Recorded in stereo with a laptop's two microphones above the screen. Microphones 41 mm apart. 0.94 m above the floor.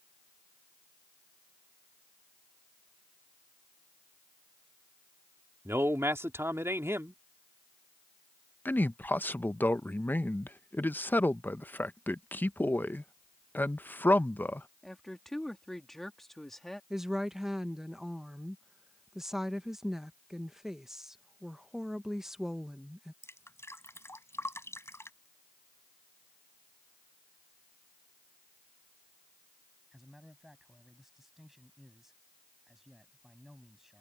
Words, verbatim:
No, Massa Tom, it ain't him. Any possible doubt remained, it is settled by the fact that keep away, and from the... After two or three jerks to his head, his right hand and arm, the side of his neck and face were horribly swollen. And as a matter of fact, however, this distinction is, as yet, by no means sharp.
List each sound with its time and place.
5.7 s a man speaking: 80° right
8.7 s a man speaking: 45° left (ahead or behind)
14.8 s a woman speaking: 5° left (ahead or behind)
16.9 s a woman speaking: 15° right (ahead or behind)
23.2 s dripping: 80° left
29.9 s a man speaking: 10° right (ahead or behind)